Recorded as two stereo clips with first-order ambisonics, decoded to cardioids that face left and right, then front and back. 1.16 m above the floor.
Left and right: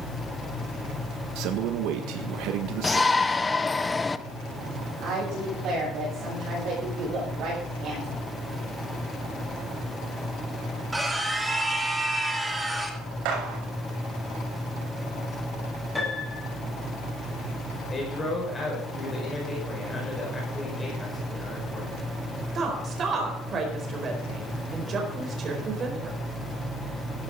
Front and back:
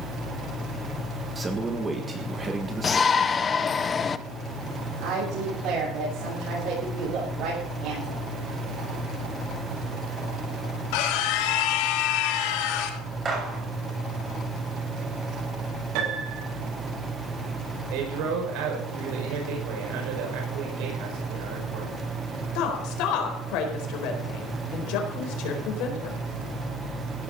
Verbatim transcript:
Assemble an away team. We're heading to the city. I declare that sometimes I think you look right handsome. They drove out through the inner gateway and under the echoing gatehouse of the outer court. Stop, stop, cried Mister Redfern, and jumped from his chair to prevent her.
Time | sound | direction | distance
1.4 | a man speaking | 105° right | 1.6 m
2.8 | a shout | 25° left | 0.6 m
5.0 | a woman speaking | 135° right | 8.5 m
10.9 | a scream | 10° right | 2.5 m
13.2 | a gunshot | 115° right | 6.5 m
15.9 | a piano | 175° left | 8.5 m
17.9 | a man speaking | 165° left | 5 m
22.6 | a woman speaking | 25° right | 4 m